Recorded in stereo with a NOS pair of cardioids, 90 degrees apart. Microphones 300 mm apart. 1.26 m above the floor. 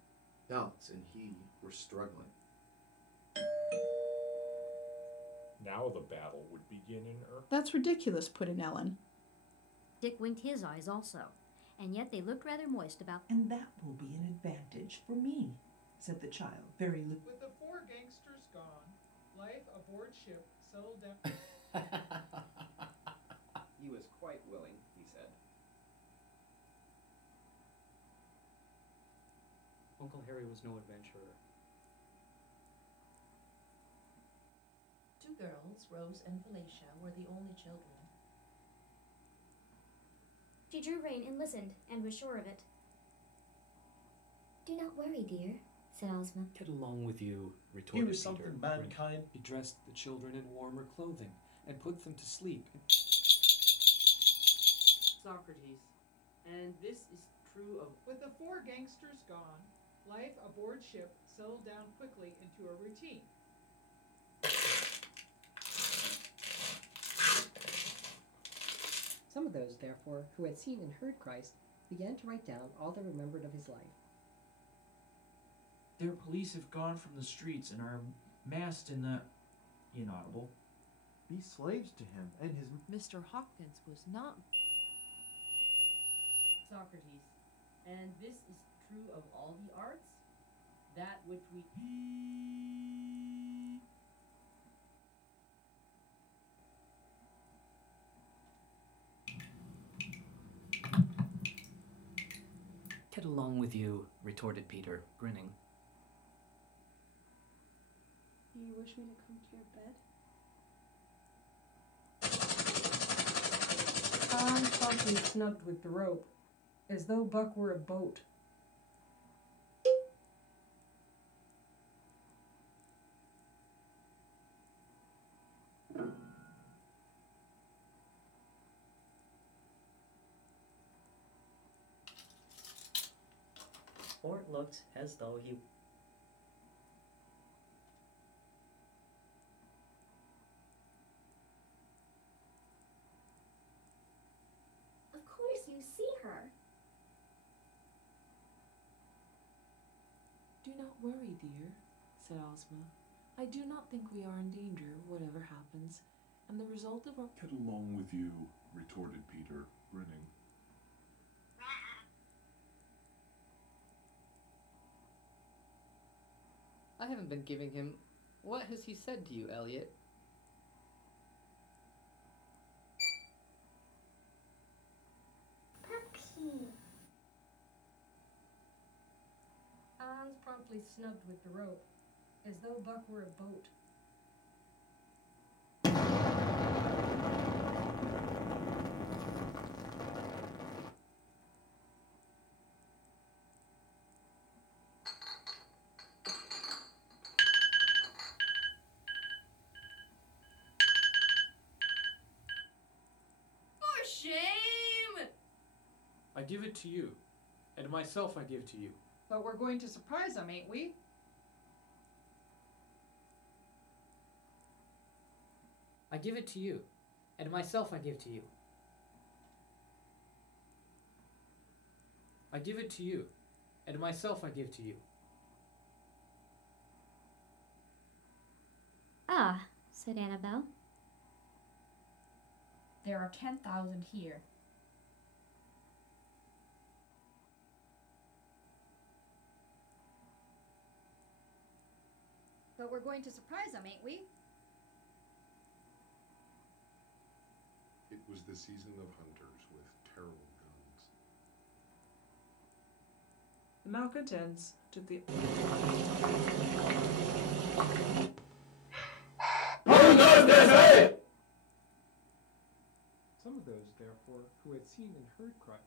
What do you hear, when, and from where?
0.5 s a man speaking: 30° right, 0.9 m; by 2.3 s 75° right, 1.4 m
3.4 s a doorbell: 50° right, 1.3 m
5.6 s a man speaking: 20° left, 0.9 m
7.5 s a woman speaking: 20° left, 0.5 m
10.0 s a woman speaking: 50° left, 0.5 m
13.3 s a woman speaking: 30° right, 1.1 m
17.2 s a woman speaking: 50° left, 1.4 m
21.2 s laughter: 15° right, 1.0 m
23.8 s a man speaking: 65° right, 1.0 m
30.0 s a man speaking: 35° left, 1.0 m
35.2 s a woman speaking: 60° right, 1.4 m
40.7 s a woman speaking: 30° left, 1.0 m
44.7 s a woman speaking: 25° right, 0.9 m
46.5 s a man speaking: 25° right, 0.8 m
47.9 s a man speaking: 35° left, 1.2 m
49.3 s a man speaking: 20° left, 0.7 m
52.9 s a bell: 35° left, 0.6 m
55.2 s a man speaking: 55° left, 1.3 m
58.1 s a woman speaking: 45° right, 1.0 m
64.4 s crushing: 20° left, 0.9 m
69.3 s a man speaking: 35° right, 0.6 m
76.0 s a man speaking: 60° left, 1.6 m
81.3 s a man speaking: 65° left, 0.6 m
82.9 s a woman speaking: 70° left, 0.5 m
84.5 s an explosion: 10° right, 0.7 m
86.7 s a man speaking: 65° right, 1.5 m
91.7 s a phone buzzing: 50° left, 1.6 m
99.3 s dripping: 50° left, 1.6 m
103.1 s a man speaking: 70° right, 0.7 m
108.5 s a woman speaking: 30° right, 0.7 m
112.2 s typing on a keyboard: 55° left, 1.6 m
114.3 s a woman speaking: 10° left, 1.0 m
119.8 s a cowbell: 25° right, 0.8 m
125.9 s a piano: 70° right, 1.2 m
132.1 s keys jangling: 55° left, 1.1 m
134.2 s a man speaking: 45° right, 1.1 m
145.1 s a woman speaking: 65° right, 1.4 m
150.6 s a woman speaking: 65° right, 0.9 m
157.4 s a man speaking: 40° right, 1.1 m
161.6 s a cat meowing: 40° left, 1.3 m
167.0 s a man speaking: 20° left, 0.6 m
173.0 s a violin: 60° left, 1.3 m
175.7 s a child speaking: 55° left, 1.5 m
180.0 s a woman speaking: 60° right, 1.5 m
185.8 s an explosion: 15° left, 0.6 m
195.1 s a clink: straight ahead, 0.8 m
197.4 s an alarm: 35° left, 1.0 m
203.8 s a shout: 65° left, 1.4 m
206.3 s a man speaking: 60° left, 1.0 m
209.3 s a woman speaking: 65° left, 1.2 m
216.1 s a man speaking: 35° left, 0.9 m
222.5 s a man speaking: 35° left, 0.8 m
229.3 s a woman speaking: 45° right, 0.6 m
233.0 s a woman speaking: 50° left, 1.7 m
242.8 s a woman speaking: 40° right, 0.7 m
248.1 s a man speaking: 55° right, 1.1 m
253.8 s a woman speaking: 65° left, 1.1 m
255.3 s boiling: 60° right, 0.7 m
258.4 s breathing: straight ahead, 0.8 m
259.9 s a shout: 55° left, 0.5 m
263.4 s a man speaking: 60° left, 0.7 m